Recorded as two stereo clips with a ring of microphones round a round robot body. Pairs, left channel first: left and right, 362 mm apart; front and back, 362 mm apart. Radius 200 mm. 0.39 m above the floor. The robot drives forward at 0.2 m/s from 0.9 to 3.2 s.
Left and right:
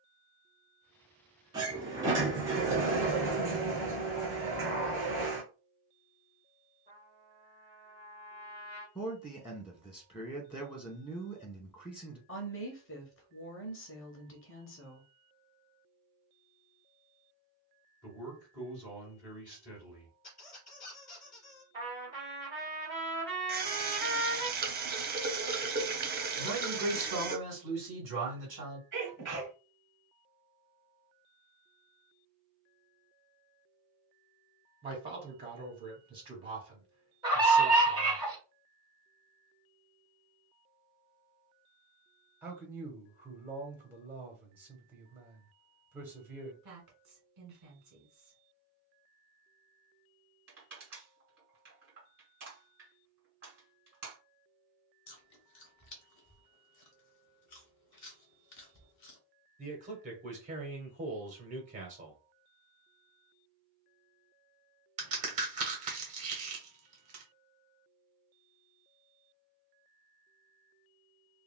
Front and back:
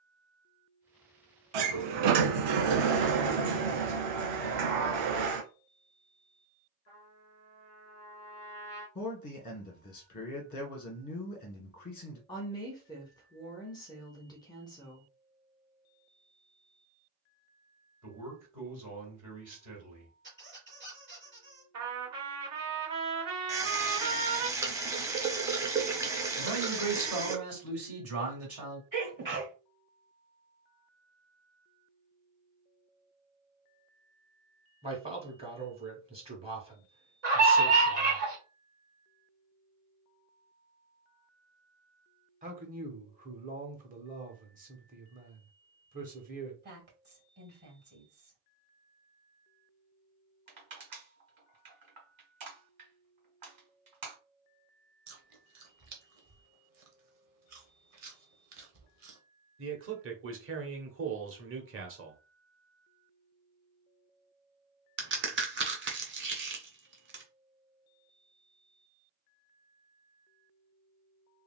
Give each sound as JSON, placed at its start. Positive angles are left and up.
{"t": 1.5, "sound": "a sliding door", "azimuth_deg": -170, "distance_m": 0.6}
{"t": 6.9, "sound": "a trumpet", "azimuth_deg": 150, "distance_m": 1.2}
{"t": 8.9, "sound": "a man speaking", "azimuth_deg": 30, "distance_m": 0.8}
{"t": 12.3, "sound": "a woman speaking", "azimuth_deg": 70, "distance_m": 1.0}
{"t": 18.0, "sound": "a man speaking", "azimuth_deg": 135, "distance_m": 1.7}
{"t": 20.2, "sound": "a squeak", "azimuth_deg": 115, "distance_m": 1.7}
{"t": 21.7, "sound": "a trumpet", "azimuth_deg": -160, "distance_m": 2.0}
{"t": 23.5, "sound": "a running tap", "azimuth_deg": -110, "distance_m": 0.7}
{"t": 26.4, "sound": "a man speaking", "azimuth_deg": -140, "distance_m": 2.5}
{"t": 28.9, "sound": "a sneeze", "azimuth_deg": -135, "distance_m": 1.1}
{"t": 34.8, "sound": "a man speaking", "azimuth_deg": -140, "distance_m": 1.3}
{"t": 37.2, "sound": "a scream", "azimuth_deg": -160, "distance_m": 1.7}
{"t": 42.4, "sound": "a man speaking", "azimuth_deg": -165, "distance_m": 0.9}
{"t": 46.6, "sound": "a woman speaking", "azimuth_deg": -120, "distance_m": 2.0}
{"t": 50.5, "sound": "crushing", "azimuth_deg": -155, "distance_m": 2.5}
{"t": 55.1, "sound": "chewing", "azimuth_deg": 135, "distance_m": 0.7}
{"t": 59.6, "sound": "a man speaking", "azimuth_deg": -150, "distance_m": 1.0}
{"t": 65.0, "sound": "a crack", "azimuth_deg": -145, "distance_m": 1.0}